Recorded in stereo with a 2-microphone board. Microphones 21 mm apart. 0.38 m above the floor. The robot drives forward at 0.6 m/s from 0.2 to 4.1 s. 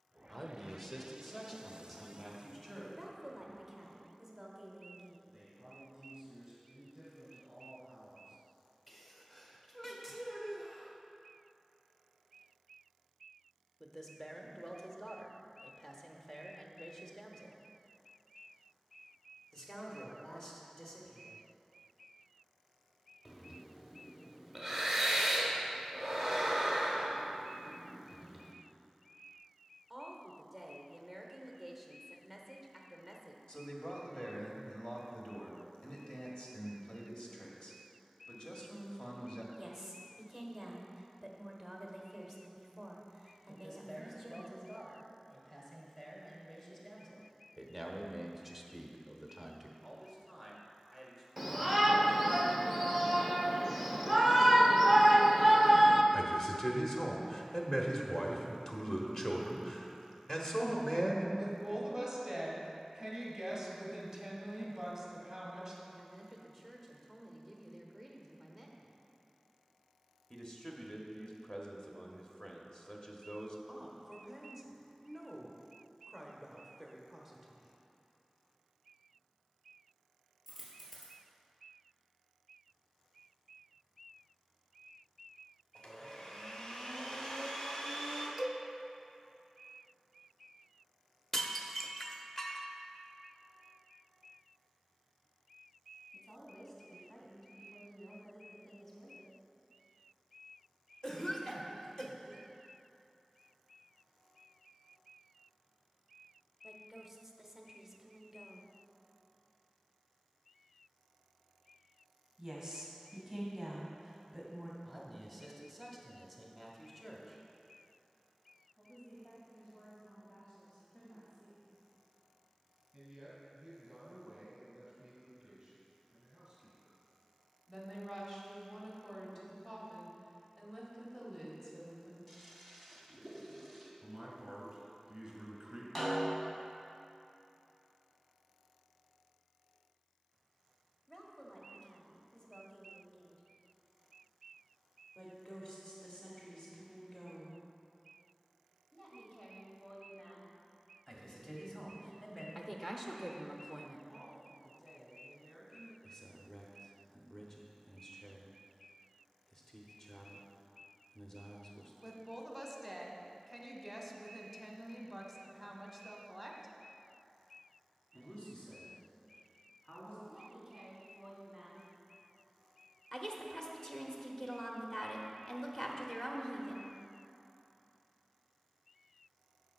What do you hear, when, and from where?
0.3 s a man speaking: 15° left (ahead or behind), 0.9 m; by 2.8 s 10° left (ahead or behind), 1.9 m
2.9 s a woman speaking: 20° right (ahead or behind), 1.0 m
5.3 s a man speaking: 20° right (ahead or behind), 2 m
8.9 s a sneeze: 25° left (ahead or behind), 1.4 m
13.8 s a man speaking: 30° left (ahead or behind), 0.9 m
19.5 s a man speaking: 30° left (ahead or behind), 1.4 m
23.2 s breathing: 5° right (ahead or behind), 1.4 m
29.9 s a woman speaking: centre (ahead or behind), 0.9 m
33.5 s a man speaking: 45° left (ahead or behind), 1.5 m
39.5 s a woman speaking: 5° right (ahead or behind), 1.4 m
43.5 s a man speaking: 25° left (ahead or behind), 1.8 m
47.6 s a man speaking: 5° right (ahead or behind), 0.9 m
49.8 s a man speaking: 5° left (ahead or behind), 1.6 m
51.4 s a shout: 10° left (ahead or behind), 1.0 m
56.1 s a man speaking: 35° left (ahead or behind), 1.1 m
61.4 s a woman speaking: 15° right (ahead or behind), 2 m
65.8 s a woman speaking: 20° left (ahead or behind), 1.3 m
70.3 s a man speaking: 40° left (ahead or behind), 1.1 m
73.7 s a woman speaking: 5° left (ahead or behind), 1.3 m
80.5 s a dropped coin: 5° left (ahead or behind), 2 m
85.8 s a blender: 45° left (ahead or behind), 1.3 m
88.4 s a cowbell: 5° left (ahead or behind), 0.7 m
91.3 s dishes clattering: 20° left (ahead or behind), 0.6 m
96.1 s a woman speaking: 25° left (ahead or behind), 2.5 m
101.0 s a cough: 35° left (ahead or behind), 1.2 m
106.6 s a woman speaking: 20° right (ahead or behind), 0.8 m
112.4 s a woman speaking: 20° right (ahead or behind), 2.5 m
114.8 s a man speaking: 10° left (ahead or behind), 1.3 m
118.8 s a woman speaking: 65° left (ahead or behind), 2 m
122.9 s a man speaking: 25° right (ahead or behind), 1.9 m
127.7 s a woman speaking: 25° left (ahead or behind), 2 m
132.3 s a toilet flushing: 15° left (ahead or behind), 1.2 m
134.0 s a man speaking: 25° right (ahead or behind), 2 m
135.9 s a snare drum: 20° left (ahead or behind), 3 m
141.1 s a woman speaking: 40° left (ahead or behind), 1.4 m
145.2 s a woman speaking: 40° left (ahead or behind), 1.8 m
148.9 s a woman speaking: 45° left (ahead or behind), 1.9 m
151.1 s a man speaking: 25° left (ahead or behind), 1.6 m
152.6 s a woman speaking: 20° left (ahead or behind), 0.8 m
154.1 s a woman speaking: 10° left (ahead or behind), 1.2 m
156.0 s a man speaking: 25° left (ahead or behind), 0.8 m
162.0 s a woman speaking: 5° left (ahead or behind), 1.1 m
168.1 s a man speaking: 70° left (ahead or behind), 3 m
170.3 s a woman speaking: 10° right (ahead or behind), 2.5 m
173.1 s a woman speaking: 35° left (ahead or behind), 1.0 m